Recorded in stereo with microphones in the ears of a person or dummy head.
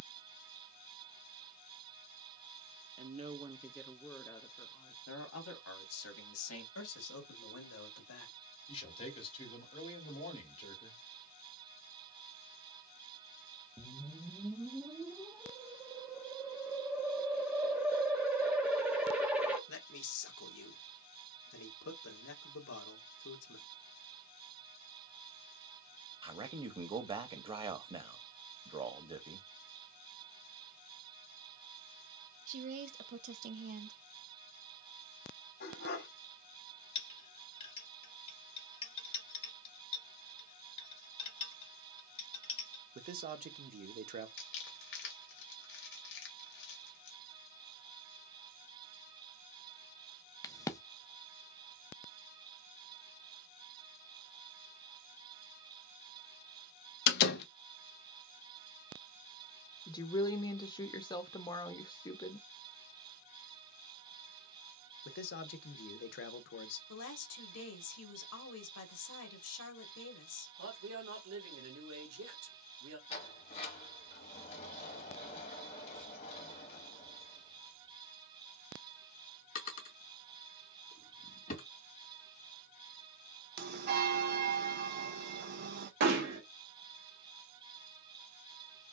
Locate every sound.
3.0 s a woman speaking: 40° right (ahead or behind), 0.6 m; by 5.0 s 25° left (ahead or behind), 1.1 m
5.1 s a man speaking: 85° left, 1.8 m
6.8 s a man speaking: 75° left (ahead or behind), 1.9 m
8.7 s a man speaking: 30° left (ahead or behind), 3 m
13.8 s a whoosh: 10° right (ahead or behind), 1.3 m
19.7 s a man speaking: 70° left (ahead or behind), 1.6 m
26.2 s a man speaking: 25° right (ahead or behind), 0.8 m
32.5 s a woman speaking: 45° right (ahead or behind), 0.6 m
35.6 s a dog barking: 55° left (ahead or behind), 2.5 m
37.0 s a clink: 30° left (ahead or behind), 3 m
43.0 s a man speaking: 45° right (ahead or behind), 0.7 m
44.4 s crumpling: 60° left (ahead or behind), 1.8 m
50.4 s a crack: 15° left (ahead or behind), 0.6 m
57.1 s a door slam: 55° left (ahead or behind), 0.9 m
59.9 s a woman speaking: 25° left (ahead or behind), 0.5 m
65.0 s a man speaking: 60° left (ahead or behind), 0.7 m
66.9 s a woman speaking: 80° left, 1.5 m
70.6 s a man speaking: 80° right, 2 m
73.1 s a sliding door: 30° left (ahead or behind), 2.5 m
79.5 s a drawer: 40° left (ahead or behind), 3 m
83.6 s a bell: 50° right (ahead or behind), 0.8 m
86.0 s hammering: 60° right (ahead or behind), 2 m